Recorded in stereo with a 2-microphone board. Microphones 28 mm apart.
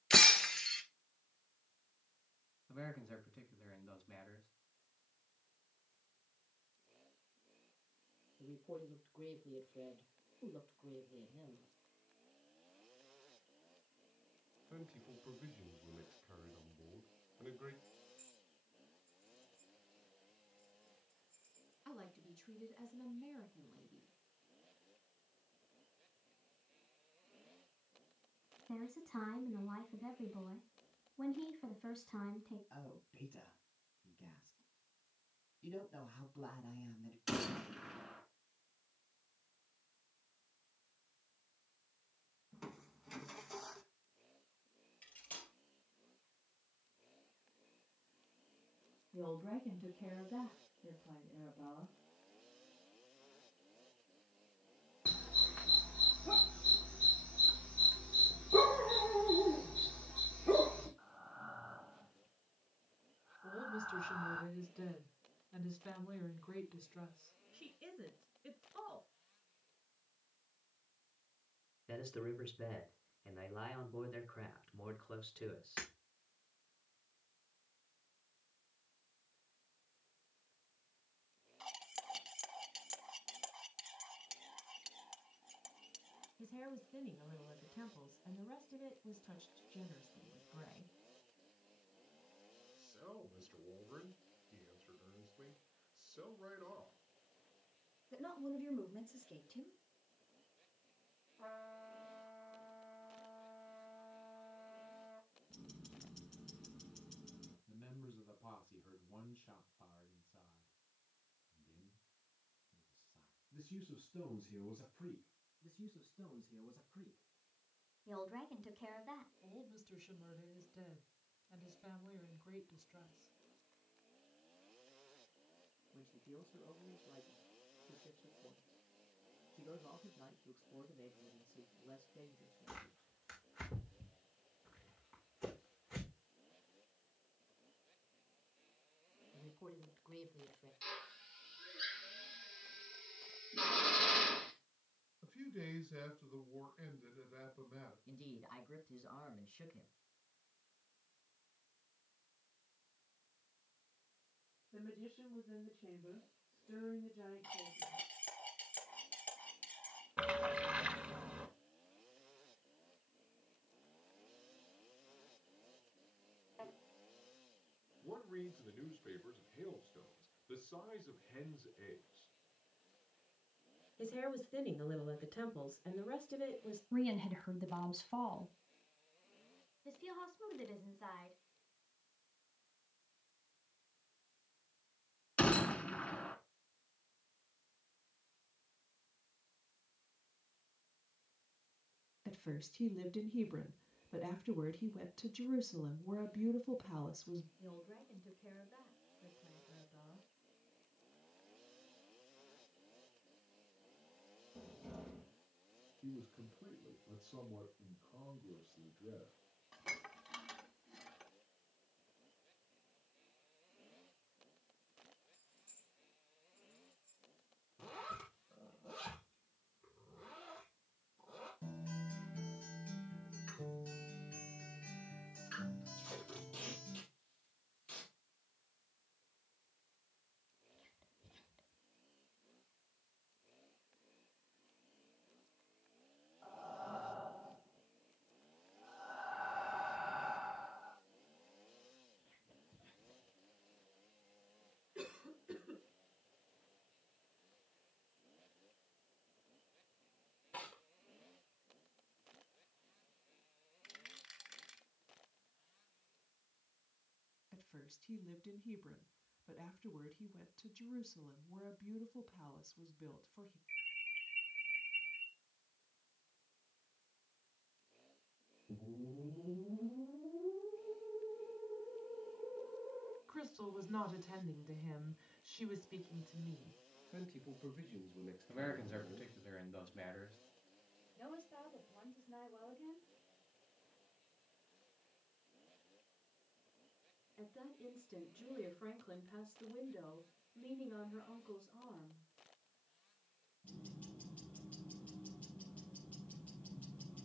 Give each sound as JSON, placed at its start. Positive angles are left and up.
{"t": 0.1, "sound": "breaking glass", "side_deg": 20, "distance_m": 0.8}
{"t": 2.7, "sound": "a man speaking", "side_deg": 25, "distance_m": 1.5}
{"t": 8.4, "sound": "a woman speaking", "side_deg": 50, "distance_m": 4.5}
{"t": 14.7, "sound": "a man speaking", "side_deg": -30, "distance_m": 1.2}
{"t": 17.8, "sound": "keys jangling", "side_deg": 45, "distance_m": 4.5}
{"t": 21.9, "sound": "a woman speaking", "side_deg": 20, "distance_m": 2.5}
{"t": 28.7, "sound": "a woman speaking", "side_deg": 20, "distance_m": 1.1}
{"t": 32.7, "sound": "a man speaking", "side_deg": 65, "distance_m": 4.0}
{"t": 37.3, "sound": "a gunshot", "side_deg": 0, "distance_m": 2.0}
{"t": 42.5, "sound": "crushing", "side_deg": 0, "distance_m": 0.9}
{"t": 45.0, "sound": "cutlery clinking", "side_deg": 65, "distance_m": 2.0}
{"t": 49.1, "sound": "a woman speaking", "side_deg": 25, "distance_m": 3.5}
{"t": 55.0, "sound": "a dog barking", "side_deg": 50, "distance_m": 3.0}
{"t": 61.0, "sound": "breathing", "side_deg": -20, "distance_m": 1.7}
{"t": 63.4, "sound": "a woman speaking", "side_deg": 35, "distance_m": 2.0}
{"t": 67.5, "sound": "a woman speaking", "side_deg": -40, "distance_m": 2.0}
{"t": 71.9, "sound": "a man speaking", "side_deg": 35, "distance_m": 2.0}
{"t": 75.8, "sound": "breaking glass", "side_deg": 55, "distance_m": 3.5}
{"t": 81.6, "sound": "cutlery clinking", "side_deg": -20, "distance_m": 0.7}
{"t": 86.4, "sound": "a woman speaking", "side_deg": 40, "distance_m": 1.7}
{"t": 92.8, "sound": "a man speaking", "side_deg": -15, "distance_m": 1.9}
{"t": 98.1, "sound": "a woman speaking", "side_deg": 35, "distance_m": 3.0}
{"t": 101.4, "sound": "a trumpet", "side_deg": 50, "distance_m": 6.0}
{"t": 105.5, "sound": "ticking", "side_deg": 20, "distance_m": 1.5}
{"t": 107.7, "sound": "a man speaking", "side_deg": 65, "distance_m": 4.0}
{"t": 113.5, "sound": "a man speaking", "side_deg": 60, "distance_m": 3.0}
{"t": 115.6, "sound": "a man speaking", "side_deg": 65, "distance_m": 6.0}
{"t": 118.1, "sound": "a woman speaking", "side_deg": -5, "distance_m": 1.1}
{"t": 119.4, "sound": "a woman speaking", "side_deg": -5, "distance_m": 1.1}
{"t": 125.9, "sound": "a man speaking", "side_deg": 65, "distance_m": 7.0}
{"t": 132.7, "sound": "tearing paper", "side_deg": 15, "distance_m": 3.0}
{"t": 139.3, "sound": "a woman speaking", "side_deg": 25, "distance_m": 1.1}
{"t": 140.8, "sound": "a drill", "side_deg": 30, "distance_m": 2.5}
{"t": 145.2, "sound": "a man speaking", "side_deg": -25, "distance_m": 2.0}
{"t": 148.1, "sound": "a man speaking", "side_deg": 45, "distance_m": 1.8}
{"t": 154.7, "sound": "a woman speaking", "side_deg": 45, "distance_m": 4.5}
{"t": 157.4, "sound": "cutlery clinking", "side_deg": 70, "distance_m": 1.8}
{"t": 160.2, "sound": "a splash", "side_deg": -50, "distance_m": 0.9}
{"t": 166.6, "sound": "a drawer", "side_deg": 10, "distance_m": 0.6}
{"t": 168.0, "sound": "a man speaking", "side_deg": 45, "distance_m": 2.0}
{"t": 174.0, "sound": "a woman speaking", "side_deg": 50, "distance_m": 1.9}
{"t": 176.9, "sound": "a woman speaking", "side_deg": 25, "distance_m": 1.2}
{"t": 179.8, "sound": "a woman speaking", "side_deg": 25, "distance_m": 1.8}
{"t": 185.4, "sound": "a gunshot", "side_deg": 55, "distance_m": 0.8}
{"t": 192.2, "sound": "a woman speaking", "side_deg": 5, "distance_m": 1.3}
{"t": 197.6, "sound": "a woman speaking", "side_deg": 55, "distance_m": 2.5}
{"t": 204.6, "sound": "a cupboard door", "side_deg": 20, "distance_m": 3.0}
{"t": 206.0, "sound": "a man speaking", "side_deg": -5, "distance_m": 2.5}
{"t": 209.7, "sound": "dishes clattering", "side_deg": -10, "distance_m": 0.8}
{"t": 215.3, "sound": "keys jangling", "side_deg": 40, "distance_m": 5.5}
{"t": 217.8, "sound": "a zipper", "side_deg": 40, "distance_m": 3.5}
{"t": 221.6, "sound": "a guitar", "side_deg": 55, "distance_m": 4.0}
{"t": 226.0, "sound": "tape being pulled", "side_deg": 45, "distance_m": 5.0}
{"t": 230.7, "sound": "whispering", "side_deg": -20, "distance_m": 1.0}
{"t": 236.4, "sound": "breathing", "side_deg": -5, "distance_m": 0.6}
{"t": 242.2, "sound": "whispering", "side_deg": 70, "distance_m": 6.5}
{"t": 244.9, "sound": "a cough", "side_deg": -25, "distance_m": 1.6}
{"t": 250.5, "sound": "tearing paper", "side_deg": 75, "distance_m": 1.4}
{"t": 253.8, "sound": "a rattle", "side_deg": -15, "distance_m": 1.1}
{"t": 257.5, "sound": "a woman speaking", "side_deg": 15, "distance_m": 1.1}
{"t": 263.7, "sound": "an alarm", "side_deg": 55, "distance_m": 4.5}
{"t": 268.7, "sound": "a whoosh", "side_deg": 45, "distance_m": 5.5}
{"t": 273.3, "sound": "a woman speaking", "side_deg": -20, "distance_m": 1.2}
{"t": 277.1, "sound": "a man speaking", "side_deg": 20, "distance_m": 3.0}
{"t": 278.5, "sound": "a man speaking", "side_deg": 30, "distance_m": 3.0}
{"t": 281.2, "sound": "a woman speaking", "side_deg": 55, "distance_m": 4.0}
{"t": 287.4, "sound": "a woman speaking", "side_deg": 40, "distance_m": 2.5}
{"t": 293.6, "sound": "ticking", "side_deg": 60, "distance_m": 5.5}